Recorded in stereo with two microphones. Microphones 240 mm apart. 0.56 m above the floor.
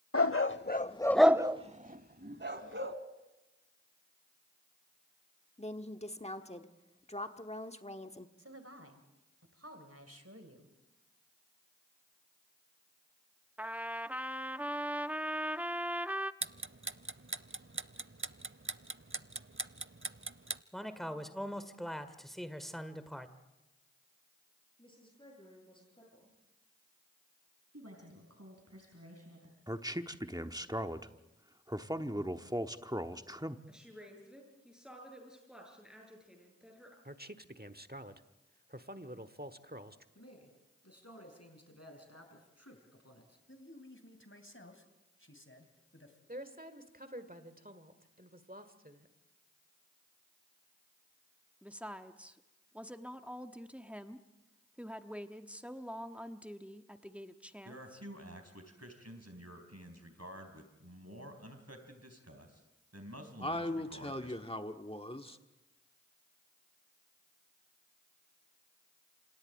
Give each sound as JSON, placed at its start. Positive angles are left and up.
{"t": 0.1, "sound": "a dog barking", "side_deg": 65, "distance_m": 0.9}
{"t": 5.6, "sound": "a woman speaking", "side_deg": 25, "distance_m": 1.2}
{"t": 8.4, "sound": "a woman speaking", "side_deg": -70, "distance_m": 3.0}
{"t": 13.6, "sound": "a trumpet", "side_deg": -5, "distance_m": 0.5}
{"t": 16.4, "sound": "ticking", "side_deg": -55, "distance_m": 0.6}
{"t": 20.7, "sound": "a man speaking", "side_deg": 0, "distance_m": 1.8}
{"t": 24.8, "sound": "a woman speaking", "side_deg": 20, "distance_m": 10.0}
{"t": 27.7, "sound": "a woman speaking", "side_deg": -80, "distance_m": 4.0}
{"t": 29.7, "sound": "a man speaking", "side_deg": -15, "distance_m": 1.1}
{"t": 33.7, "sound": "a woman speaking", "side_deg": -5, "distance_m": 8.0}
{"t": 37.0, "sound": "a man speaking", "side_deg": -40, "distance_m": 1.2}
{"t": 40.1, "sound": "a man speaking", "side_deg": 80, "distance_m": 6.0}
{"t": 43.5, "sound": "a man speaking", "side_deg": 55, "distance_m": 3.0}
{"t": 46.3, "sound": "a woman speaking", "side_deg": -35, "distance_m": 1.9}
{"t": 51.6, "sound": "a woman speaking", "side_deg": -5, "distance_m": 1.1}
{"t": 57.6, "sound": "a man speaking", "side_deg": -80, "distance_m": 4.0}
{"t": 63.4, "sound": "a man speaking", "side_deg": 20, "distance_m": 1.4}